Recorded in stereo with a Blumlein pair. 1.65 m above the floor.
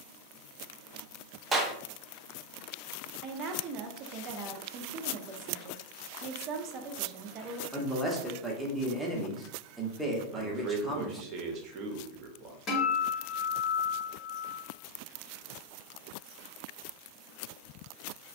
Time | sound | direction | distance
1.5 | a clap | 20° right | 0.5 m
3.2 | a woman speaking | 35° right | 0.6 m
7.7 | a man speaking | straight ahead | 0.9 m
10.3 | a man speaking | 35° right | 0.8 m
12.7 | a guitar | 30° left | 1.0 m